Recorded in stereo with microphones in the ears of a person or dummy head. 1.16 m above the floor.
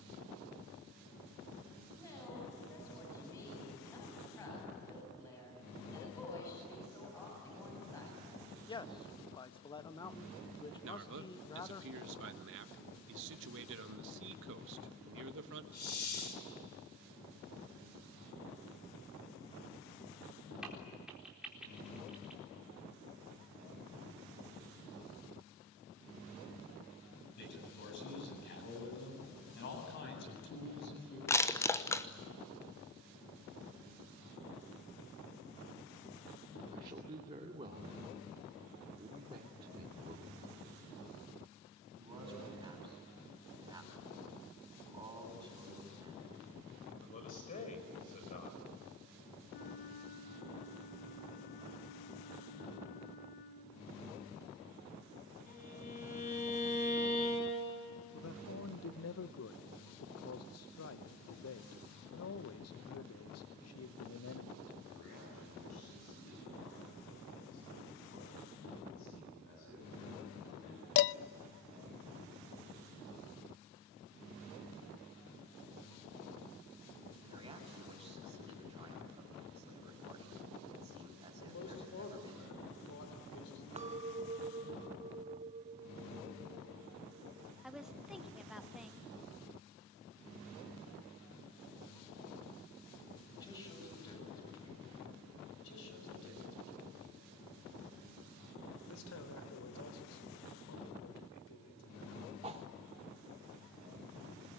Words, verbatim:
Well, if this were to be a custom truck with a flare, then the boy should be sold off more inside. Yes, Pikes will let him out, which must Narva be rather... disappears by the map, is situated on the sea coast near the front. Native horses and cattle with them, and all kinds of tools and food. We shall do very well, Leo. We'll be back to make Pokemon. It was perhaps happening all this over again. Then let us stay, said Doc. For the horn did never good, but caused strife and debate, and always in her days she had been inanimate. Reactions succeeded triumphantly against the good clever. It seemed as if there were never any. In reaction which succeeded triumphantly against the bird party, it seemed as if there had never been any. I was thinking about things. It just shows the difference between people. It just shows the difference between people. This town afterwards also suffered upon the road to Italy to now.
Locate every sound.
2.0 s a woman speaking: 15° left (ahead or behind), 8.5 m
8.7 s a man speaking: 25° left (ahead or behind), 1.3 m
10.8 s a man speaking: 65° right (ahead or behind), 1.3 m
15.7 s a hiss: 50° left (ahead or behind), 3 m
20.6 s a crack: centre (ahead or behind), 4 m
27.4 s a man speaking: 60° left (ahead or behind), 7.5 m
31.3 s crushing: 15° left (ahead or behind), 0.9 m
36.7 s a man speaking: 30° right (ahead or behind), 2.5 m
42.0 s a man speaking: 20° right (ahead or behind), 6.5 m
47.0 s a man speaking: 40° left (ahead or behind), 5 m
49.5 s a flute: 50° left (ahead or behind), 1.6 m
55.5 s a violin: 45° left (ahead or behind), 6.5 m
58.1 s a man speaking: 65° left (ahead or behind), 0.9 m
64.8 s a man speaking: 90° left, 7 m
71.0 s dishes clattering: 60° left (ahead or behind), 0.5 m
77.2 s a man speaking: 25° right (ahead or behind), 6 m
81.4 s a man speaking: 75° left (ahead or behind), 4 m
83.8 s a clink: 30° right (ahead or behind), 0.9 m
87.6 s a woman speaking: centre (ahead or behind), 1.1 m
93.3 s a man speaking: 20° left (ahead or behind), 8 m
95.5 s a man speaking: 70° left (ahead or behind), 8 m
98.9 s a man speaking: 85° left, 4 m
102.4 s a whoosh: 35° right (ahead or behind), 1.4 m